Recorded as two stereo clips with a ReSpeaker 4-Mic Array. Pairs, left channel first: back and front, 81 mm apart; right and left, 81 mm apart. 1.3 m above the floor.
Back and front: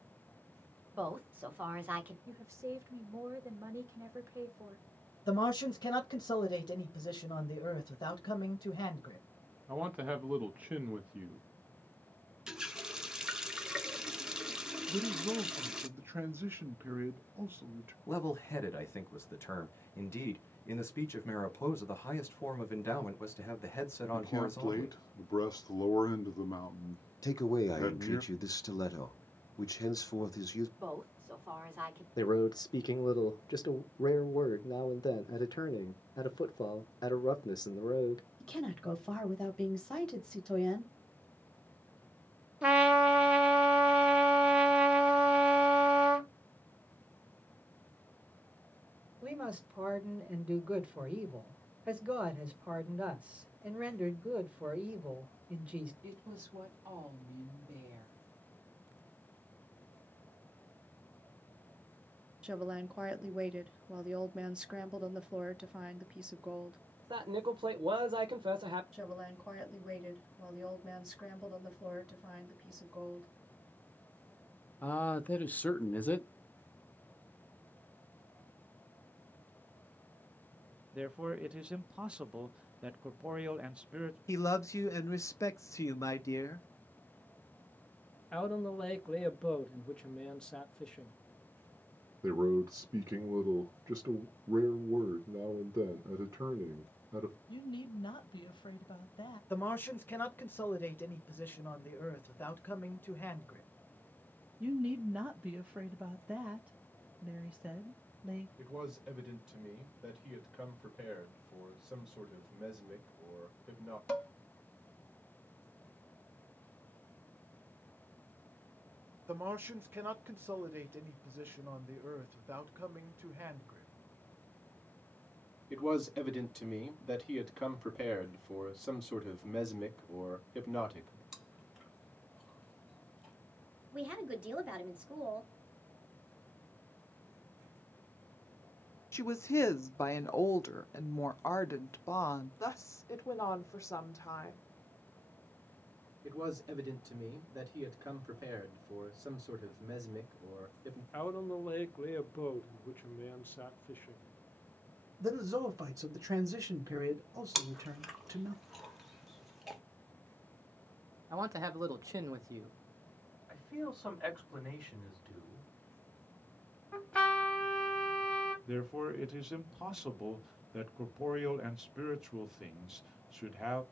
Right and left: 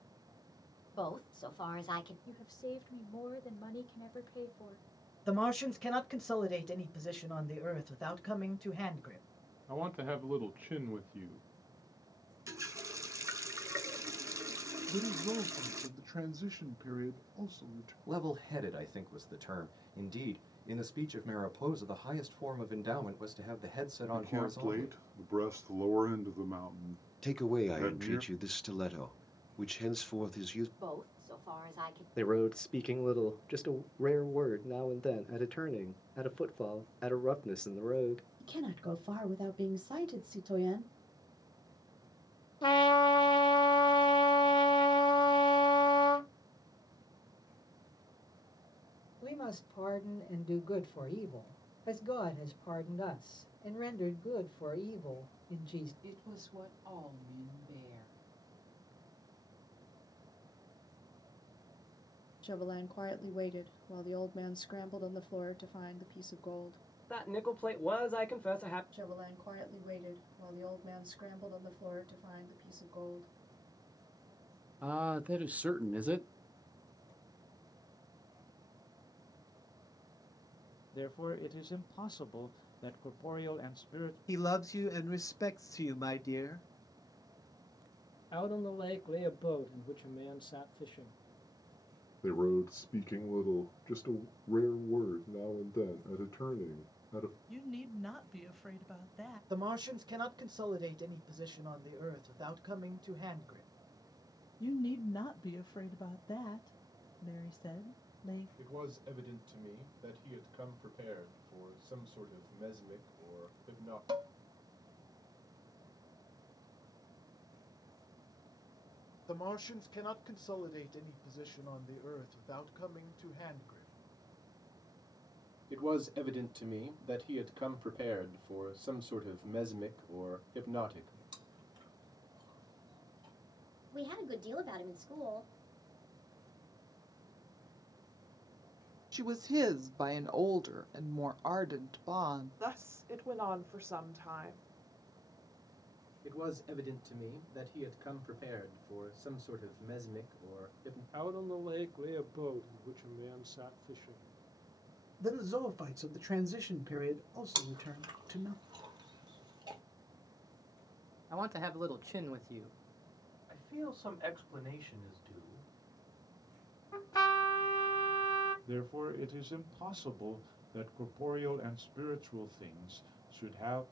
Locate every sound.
0.9 s a woman speaking: 70° right, 1.0 m
2.3 s a woman speaking: 55° right, 0.7 m
5.3 s a man speaking: 175° right, 0.9 m
9.7 s a man speaking: 50° left, 0.6 m
12.5 s a running tap: 75° left, 0.5 m
14.9 s a man speaking: 60° left, 0.7 m
18.1 s a man speaking: 120° left, 1.0 m
24.1 s a man speaking: 140° left, 0.5 m
27.2 s a man speaking: 175° right, 0.6 m
30.8 s a woman speaking: 70° left, 2 m
32.2 s a man speaking: 170° right, 0.7 m
38.4 s a woman speaking: 100° left, 1.3 m
42.6 s a trumpet: 75° right, 0.9 m
49.2 s a man speaking: 75° right, 1.1 m
56.0 s a woman speaking: 60° left, 1.9 m
62.4 s a woman speaking: 80° right, 0.7 m
67.1 s a man speaking: 15° right, 0.7 m
68.9 s a woman speaking: 85° left, 2 m
74.8 s a man speaking: 135° left, 0.5 m
80.9 s a man speaking: 75° right, 0.5 m
84.3 s a man speaking: 130° right, 0.6 m
88.3 s a man speaking: 100° right, 0.6 m
92.2 s a man speaking: 50° right, 0.8 m
97.5 s a woman speaking: straight behind, 0.8 m
99.5 s a man speaking: 115° left, 0.9 m
104.6 s a woman speaking: 70° right, 0.6 m
108.6 s a man speaking: 85° left, 1.6 m
114.1 s dishes clattering: 100° left, 1.1 m
119.3 s a man speaking: 65° right, 0.9 m
125.7 s a man speaking: 90° left, 2 m
131.3 s chewing: 85° left, 1.8 m
133.9 s a woman speaking: 75° left, 1.5 m
139.1 s a woman speaking: 125° left, 0.6 m
142.6 s a woman speaking: 140° left, 0.7 m
146.2 s a man speaking: 50° left, 2 m
151.1 s a man speaking: 115° left, 0.7 m
155.2 s a man speaking: 45° left, 1.4 m
157.6 s chewing: 85° left, 0.9 m
161.3 s a man speaking: 45° left, 0.6 m
163.5 s a man speaking: 85° left, 2 m
166.9 s a trumpet: 110° right, 1.2 m
168.7 s a man speaking: 85° left, 1.1 m